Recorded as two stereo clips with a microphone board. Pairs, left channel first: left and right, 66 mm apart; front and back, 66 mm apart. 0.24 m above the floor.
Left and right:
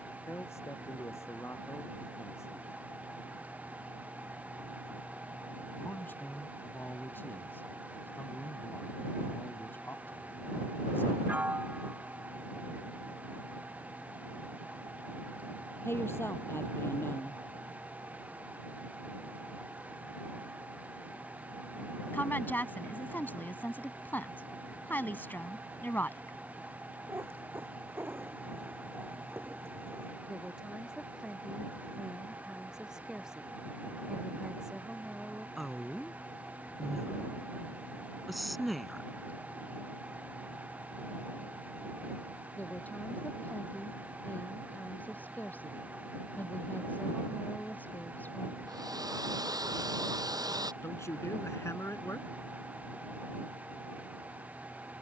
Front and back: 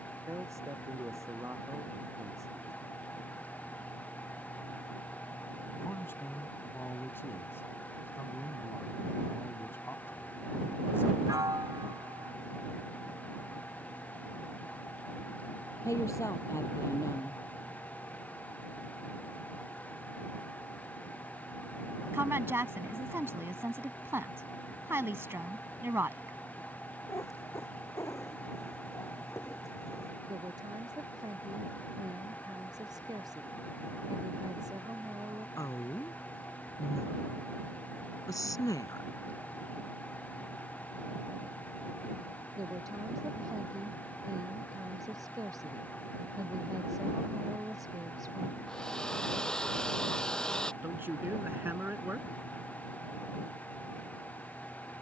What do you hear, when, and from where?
0.2 s a man speaking: 140° left
5.8 s a man speaking: 40° left
11.3 s a piano: 155° right
15.8 s a woman speaking: 40° left
22.1 s a woman speaking: 140° left
27.1 s a cat meowing: 35° right
30.3 s a woman speaking: 170° right
35.6 s a woman speaking: straight ahead
42.6 s a woman speaking: 155° left
48.7 s a hair dryer: 80° right
50.8 s a man speaking: 125° left